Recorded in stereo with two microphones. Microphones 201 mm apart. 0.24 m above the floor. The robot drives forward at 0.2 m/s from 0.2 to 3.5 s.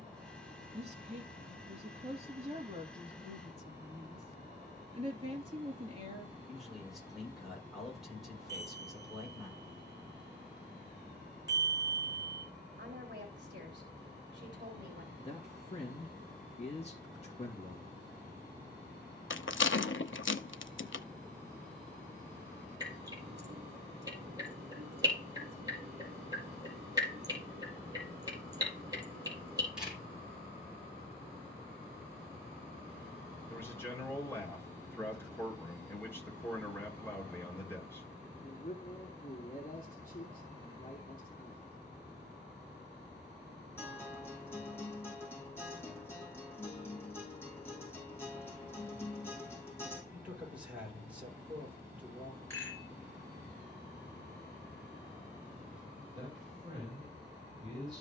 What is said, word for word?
Miss Peyton was a close observer of these movements of her niece, and advancing with an air, usually his clean-cut, olive-tinted face was a polite one. On her way up the stairs, she told me what... That friend is Twemlow. There was a general laugh throughout the courtroom, in which the coroner rapped loudly on the desk. The good man who red as to cheeks and white as to ink. He took up his hat and set forth to walk. That friend is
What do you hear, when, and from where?
0.7 s a woman speaking: 35° right (ahead or behind), 3 m; by 6.3 s 30° right (ahead or behind), 3.5 m
6.5 s a man speaking: centre (ahead or behind), 5.5 m
8.5 s a chime: 20° right (ahead or behind), 2.5 m
12.8 s a woman speaking: 60° right (ahead or behind), 3 m
15.2 s a man speaking: 30° left (ahead or behind), 2.5 m
19.3 s a rattle: 75° left (ahead or behind), 0.5 m
22.8 s dripping: 20° right (ahead or behind), 4 m
29.8 s a camera shutter: 5° right (ahead or behind), 5.5 m
33.5 s a man speaking: 10° left (ahead or behind), 3.5 m
38.4 s a man speaking: 45° left (ahead or behind), 2.5 m
43.8 s a guitar: 10° left (ahead or behind), 5.5 m
50.1 s a man speaking: 5° right (ahead or behind), 5 m
52.5 s a rattle: 10° left (ahead or behind), 5.5 m
56.1 s a man speaking: 25° right (ahead or behind), 5 m